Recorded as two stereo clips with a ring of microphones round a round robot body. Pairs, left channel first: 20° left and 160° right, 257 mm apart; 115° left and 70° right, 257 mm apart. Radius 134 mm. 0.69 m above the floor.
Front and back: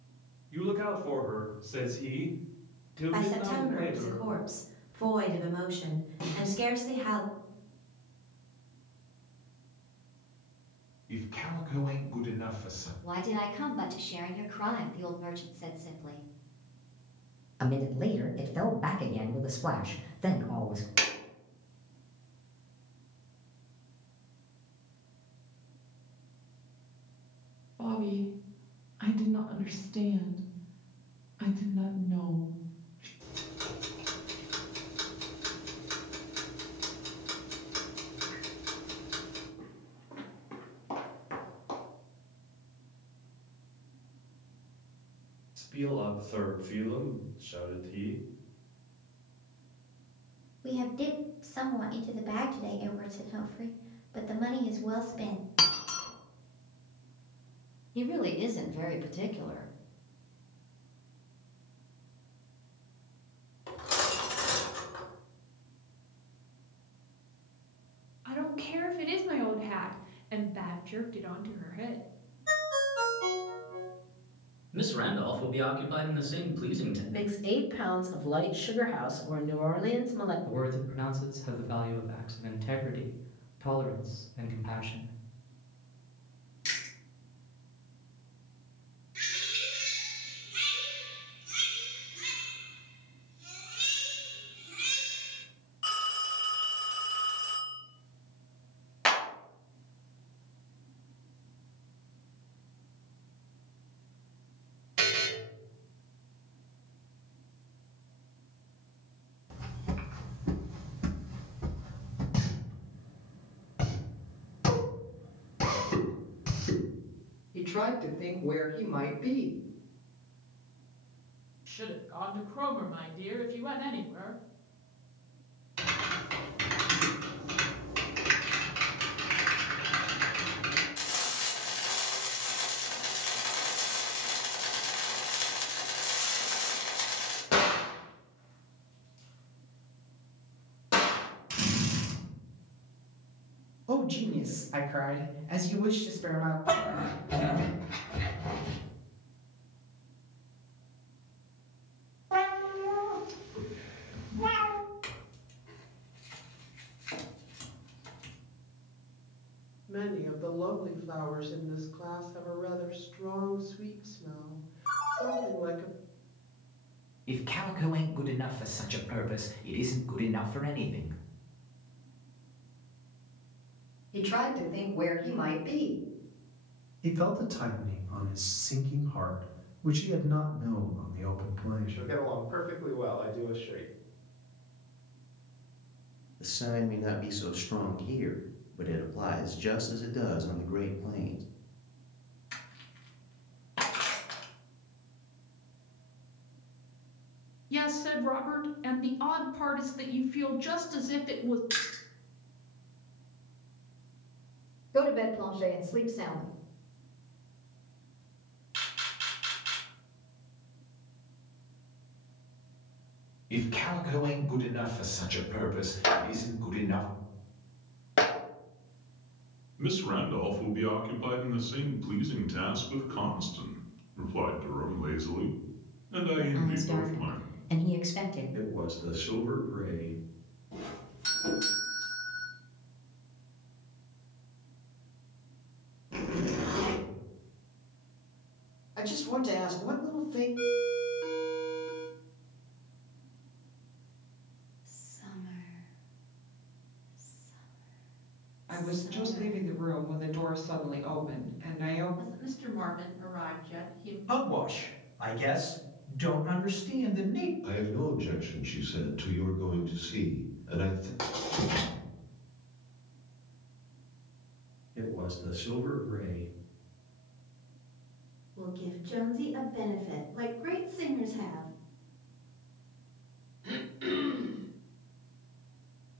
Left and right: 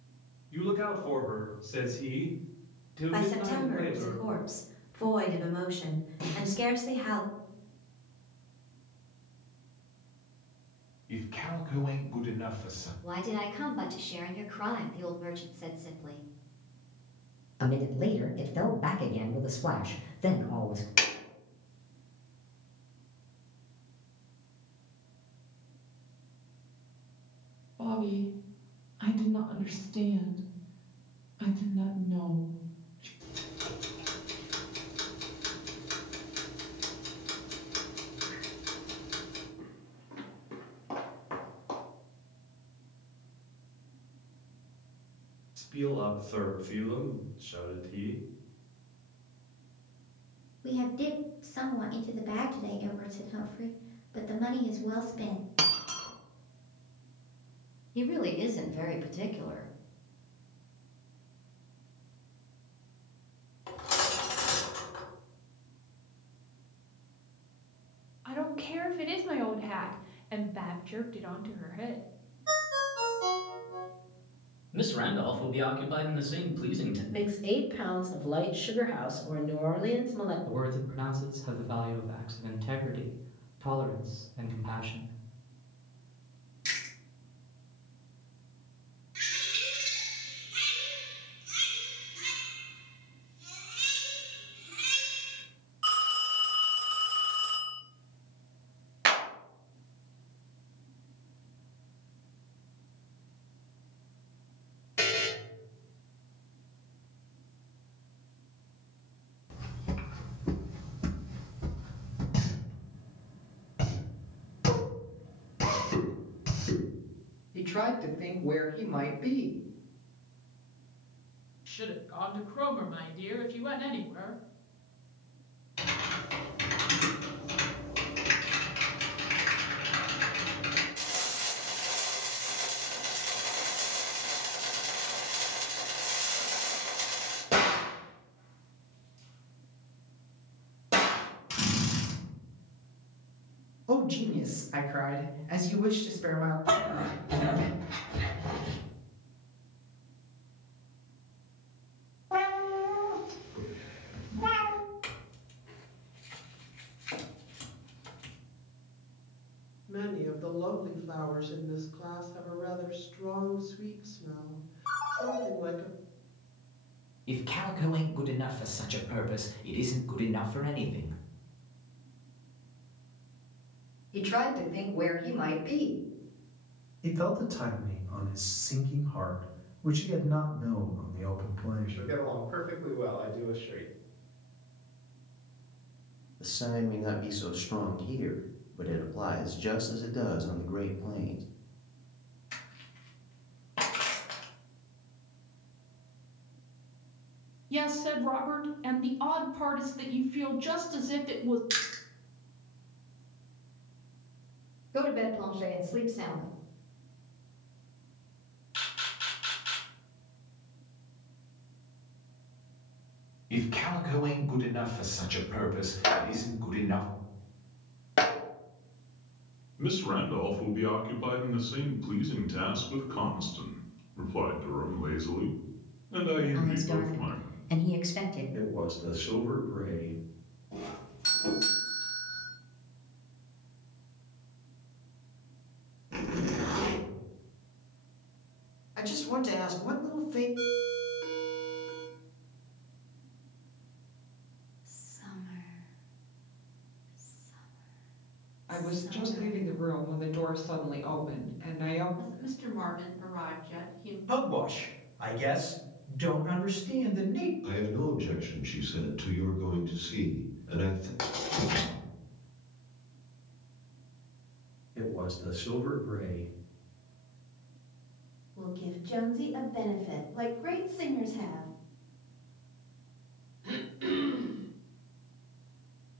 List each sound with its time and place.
0.5 s a man speaking: 175° left, 1.4 m; by 4.1 s 35° left, 1.2 m
3.1 s a woman speaking: 170° right, 1.2 m
6.2 s a snare drum: 75° left, 1.5 m
11.1 s a man speaking: 75° left, 1.4 m
13.0 s a woman speaking: 25° left, 0.7 m
17.6 s a man speaking: 120° left, 0.6 m
21.0 s a clap: 170° left, 1.2 m
27.8 s a woman speaking: 85° right, 0.7 m
33.2 s ticking: 130° left, 1.1 m
39.6 s footsteps: 95° right, 1.0 m; by 41.9 s 60° left, 1.1 m
45.6 s a man speaking: 100° right, 1.1 m
50.6 s a woman speaking: 110° left, 1.2 m
55.6 s breaking glass: 5° right, 0.7 m
58.0 s a woman speaking: 75° left, 0.5 m
63.7 s cutlery clinking: 70° left, 0.7 m
68.2 s a woman speaking: 150° right, 0.5 m
72.5 s a ringtone: 110° right, 1.1 m
74.7 s a man speaking: straight behind, 1.5 m
77.1 s a woman speaking: 30° left, 0.8 m
80.5 s a man speaking: 10° right, 0.5 m
86.7 s chewing: 5° left, 1.5 m
89.2 s a bird: 95° right, 0.7 m
95.8 s a phone ringing: 30° right, 0.9 m
99.0 s a clap: 65° right, 0.6 m
105.0 s a buzzer: 165° right, 0.7 m
109.5 s footsteps: 155° left, 1.0 m; by 112.2 s 90° right, 1.1 m
112.3 s a pop: 75° left, 1.5 m
117.5 s a woman speaking: 65° left, 1.4 m
121.7 s a woman speaking: 125° left, 0.7 m
125.8 s typing on a keyboard: straight behind, 1.1 m
131.0 s frying: 5° right, 1.1 m
137.5 s a gunshot: 5° right, 1.1 m
141.5 s a drill: 165° left, 0.8 m
143.9 s a man speaking: 105° right, 0.8 m
146.7 s a dog barking: 60° right, 0.9 m
152.3 s a cat meowing: 150° right, 0.8 m
155.0 s a clink: 60° left, 0.9 m
159.9 s a woman speaking: 105° left, 1.0 m
164.9 s a ringtone: 75° left, 1.3 m
167.3 s a man speaking: 95° left, 0.6 m
174.1 s a woman speaking: 80° left, 1.4 m
177.0 s a man speaking: 145° right, 1.1 m
181.8 s a man speaking: 35° right, 0.9 m
186.4 s a man speaking: 50° left, 0.5 m
192.5 s crushing: 60° left, 0.5 m
197.7 s a woman speaking: 10° right, 0.6 m
201.7 s chewing: 75° right, 0.7 m
204.9 s a woman speaking: 40° right, 1.2 m
208.7 s a camera shutter: 175° right, 0.9 m
213.5 s a man speaking: 65° left, 1.5 m
216.0 s a clap: 65° left, 0.8 m
219.8 s a man speaking: 175° right, 1.0 m
226.4 s a woman speaking: 75° left, 0.6 m
228.5 s a man speaking: 170° right, 1.2 m
230.7 s a doorbell: 50° left, 1.8 m
236.1 s a zipper: 95° right, 0.8 m
239.0 s a man speaking: 95° left, 0.8 m
240.6 s a ringtone: 60° right, 0.7 m
244.8 s whispering: 75° left, 0.9 m
248.7 s a woman speaking: 165° left, 0.9 m
252.2 s a woman speaking: 55° left, 1.1 m
254.3 s a man speaking: 15° right, 1.4 m
257.6 s a man speaking: 70° left, 1.4 m
261.2 s writing: 90° left, 0.7 m
264.9 s a man speaking: 160° right, 1.1 m
268.6 s a woman speaking: straight behind, 1.4 m
273.6 s throat clearing: 115° right, 0.9 m